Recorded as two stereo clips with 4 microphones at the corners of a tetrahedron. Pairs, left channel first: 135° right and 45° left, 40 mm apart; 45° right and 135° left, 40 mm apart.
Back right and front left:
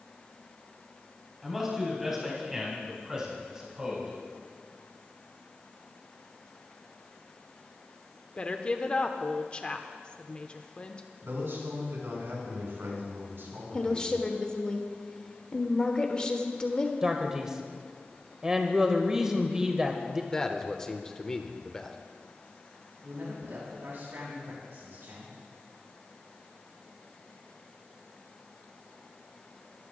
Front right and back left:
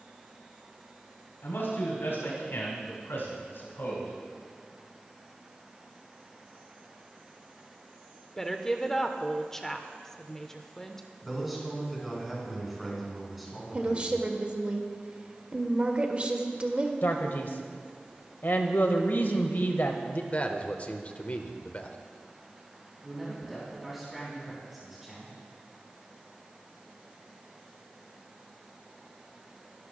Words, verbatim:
I must do the best I can for the present, I suppose. Better give it up, old chap, said Major Flint. Bella Swan did not have many friends among the small. Kendall shivered visibly, and Margaret was just delirious. Socrates. And will the reason be that... Th that is what seems to me the best. We'll never put up with our scrappy breakfast, Miss Chan.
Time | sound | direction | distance
1.4 | a man speaking | 40° right | 5.5 m
8.4 | a woman speaking | 110° right | 0.8 m
11.2 | a man speaking | 45° left | 5 m
13.7 | a woman speaking | 170° left | 1.5 m
17.0 | a man speaking | 30° right | 1.4 m
20.3 | a man speaking | 70° right | 1.0 m
23.0 | a man speaking | 50° left | 3 m